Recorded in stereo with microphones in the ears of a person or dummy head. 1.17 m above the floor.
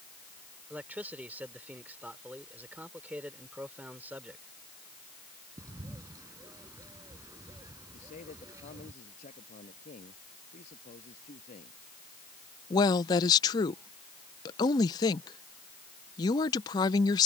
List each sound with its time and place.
0.7 s a man speaking: 5° right (ahead or behind)
5.6 s a bird: 15° right (ahead or behind)
7.9 s a man speaking: 40° left (ahead or behind)
12.7 s a woman speaking: 25° left (ahead or behind)